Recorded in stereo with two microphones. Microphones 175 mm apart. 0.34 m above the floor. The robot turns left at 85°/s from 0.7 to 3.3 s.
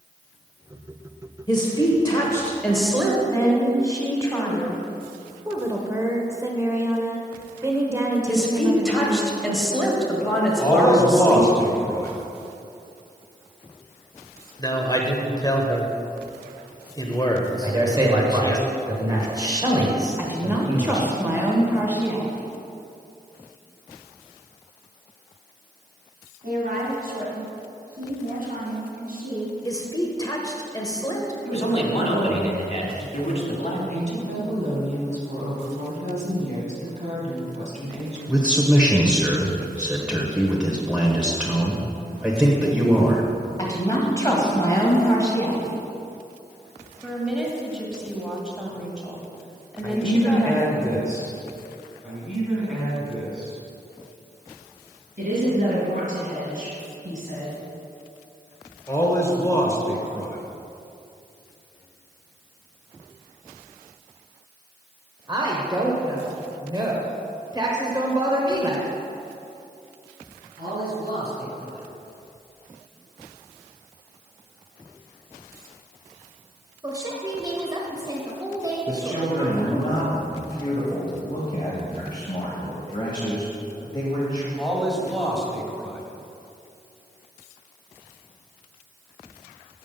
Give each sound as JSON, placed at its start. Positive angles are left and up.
{"t": 1.5, "sound": "a woman speaking", "side_deg": 25, "distance_m": 1.1}
{"t": 3.2, "sound": "a woman speaking", "side_deg": 25, "distance_m": 1.8}
{"t": 5.5, "sound": "a woman speaking", "side_deg": -15, "distance_m": 0.9}
{"t": 8.3, "sound": "a woman speaking", "side_deg": 0, "distance_m": 1.8}
{"t": 10.6, "sound": "a man speaking", "side_deg": 20, "distance_m": 1.7}
{"t": 14.6, "sound": "a man speaking", "side_deg": 25, "distance_m": 0.9}
{"t": 17.6, "sound": "a man speaking", "side_deg": -25, "distance_m": 1.4}
{"t": 20.2, "sound": "a woman speaking", "side_deg": -10, "distance_m": 1.4}
{"t": 26.4, "sound": "a woman speaking", "side_deg": -65, "distance_m": 2.5}
{"t": 29.6, "sound": "a woman speaking", "side_deg": 20, "distance_m": 1.1}
{"t": 31.4, "sound": "a man speaking", "side_deg": 45, "distance_m": 1.9}
{"t": 33.9, "sound": "a woman speaking", "side_deg": -45, "distance_m": 2.5}
{"t": 38.3, "sound": "a man speaking", "side_deg": -5, "distance_m": 0.9}
{"t": 43.6, "sound": "a woman speaking", "side_deg": 20, "distance_m": 2.0}
{"t": 47.0, "sound": "a woman speaking", "side_deg": -5, "distance_m": 1.6}
{"t": 49.8, "sound": "a man speaking", "side_deg": 20, "distance_m": 1.0}
{"t": 52.0, "sound": "a man speaking", "side_deg": -5, "distance_m": 2.5}
{"t": 55.2, "sound": "a woman speaking", "side_deg": -55, "distance_m": 2.5}
{"t": 58.9, "sound": "a man speaking", "side_deg": 20, "distance_m": 0.9}
{"t": 65.3, "sound": "a woman speaking", "side_deg": -25, "distance_m": 0.9}
{"t": 70.6, "sound": "a man speaking", "side_deg": -75, "distance_m": 3.0}
{"t": 76.8, "sound": "a woman speaking", "side_deg": -25, "distance_m": 1.0}
{"t": 78.9, "sound": "a man speaking", "side_deg": 30, "distance_m": 1.4}
{"t": 84.6, "sound": "a man speaking", "side_deg": 0, "distance_m": 1.8}